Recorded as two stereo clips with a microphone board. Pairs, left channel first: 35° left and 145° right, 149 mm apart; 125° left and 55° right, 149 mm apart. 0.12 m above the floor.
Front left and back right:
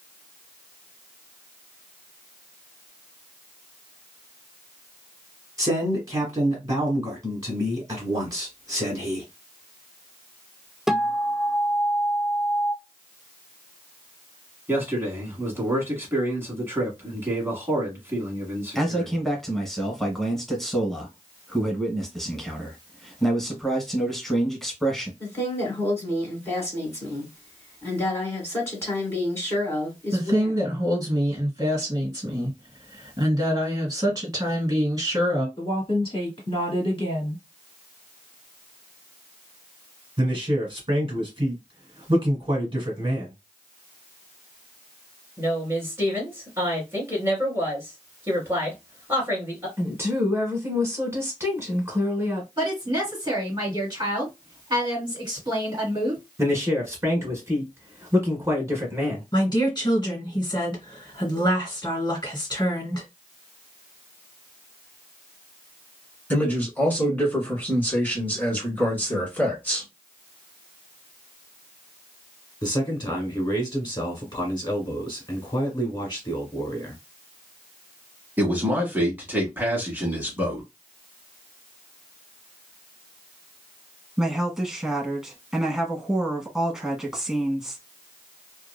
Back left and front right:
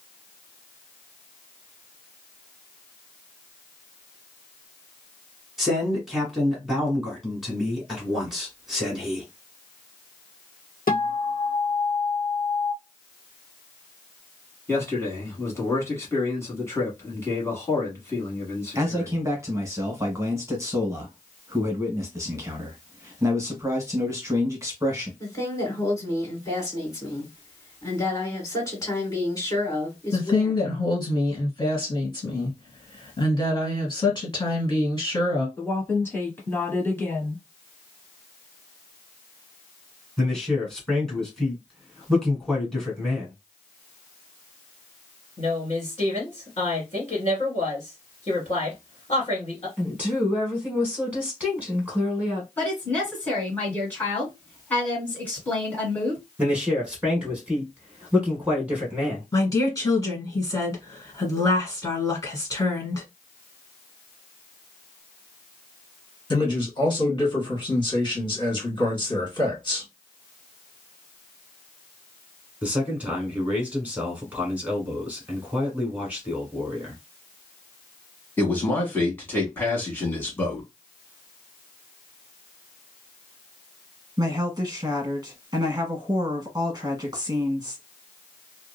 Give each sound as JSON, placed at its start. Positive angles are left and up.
{"t": 5.6, "sound": "a man speaking", "azimuth_deg": -140, "distance_m": 1.5}
{"t": 10.9, "sound": "a guitar", "azimuth_deg": 130, "distance_m": 1.0}
{"t": 14.7, "sound": "a man speaking", "azimuth_deg": 165, "distance_m": 1.4}
{"t": 18.8, "sound": "a man speaking", "azimuth_deg": -50, "distance_m": 1.1}
{"t": 25.2, "sound": "a woman speaking", "azimuth_deg": 85, "distance_m": 1.9}
{"t": 30.1, "sound": "a woman speaking", "azimuth_deg": 165, "distance_m": 2.0}
{"t": 35.6, "sound": "a woman speaking", "azimuth_deg": 60, "distance_m": 1.5}
{"t": 40.2, "sound": "a man speaking", "azimuth_deg": -155, "distance_m": 1.8}
{"t": 45.4, "sound": "a woman speaking", "azimuth_deg": 155, "distance_m": 1.6}
{"t": 49.8, "sound": "a woman speaking", "azimuth_deg": -115, "distance_m": 1.1}
{"t": 52.6, "sound": "a woman speaking", "azimuth_deg": -170, "distance_m": 1.9}
{"t": 56.4, "sound": "a man speaking", "azimuth_deg": -120, "distance_m": 1.1}
{"t": 59.3, "sound": "a woman speaking", "azimuth_deg": 75, "distance_m": 2.0}
{"t": 66.3, "sound": "a man speaking", "azimuth_deg": 105, "distance_m": 1.9}
{"t": 72.6, "sound": "a man speaking", "azimuth_deg": 15, "distance_m": 1.3}
{"t": 78.4, "sound": "a man speaking", "azimuth_deg": 170, "distance_m": 1.5}
{"t": 84.2, "sound": "a woman speaking", "azimuth_deg": -65, "distance_m": 1.2}